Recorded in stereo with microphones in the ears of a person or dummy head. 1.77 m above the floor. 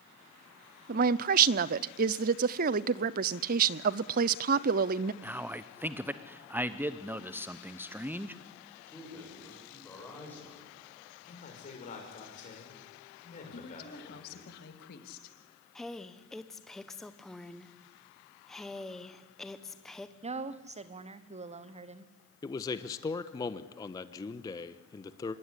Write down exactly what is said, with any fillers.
But my impression of it is that it's a fairly good representation of the place popularly known. Now I think of it, I did notice something strange. Hey, it's pixel porn. Hey, it's pic... No, said Warner, who alone heard him. It was a historic moment on that June day in the third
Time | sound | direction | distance
0.9 | a woman speaking | 50° right (ahead or behind) | 0.8 m
5.2 | a man speaking | 10° right (ahead or behind) | 0.9 m
8.9 | a man speaking | 10° left (ahead or behind) | 8 m
11.2 | a man speaking | 45° left (ahead or behind) | 6.5 m
13.5 | a woman speaking | 55° left (ahead or behind) | 3 m
15.8 | a woman speaking | 5° left (ahead or behind) | 1.3 m
20.2 | a woman speaking | 35° right (ahead or behind) | 1.2 m
22.4 | a man speaking | 20° left (ahead or behind) | 1.2 m